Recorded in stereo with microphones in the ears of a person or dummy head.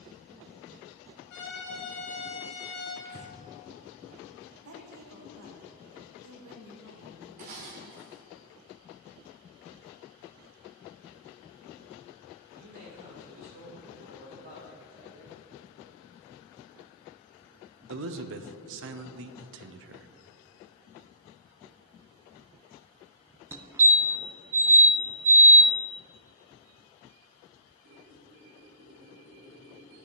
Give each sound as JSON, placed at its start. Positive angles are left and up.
{"t": 1.3, "sound": "a trumpet", "side_deg": 60, "distance_m": 2.0}
{"t": 3.0, "sound": "breathing", "side_deg": -35, "distance_m": 0.7}
{"t": 4.6, "sound": "a woman speaking", "side_deg": -80, "distance_m": 1.3}
{"t": 7.4, "sound": "dishes clattering", "side_deg": -35, "distance_m": 0.8}
{"t": 12.6, "sound": "a man speaking", "side_deg": -55, "distance_m": 2.0}
{"t": 17.9, "sound": "a man speaking", "side_deg": -65, "distance_m": 0.5}
{"t": 23.5, "sound": "a fire alarm", "side_deg": -10, "distance_m": 0.5}
{"t": 27.8, "sound": "a squeak", "side_deg": -45, "distance_m": 1.7}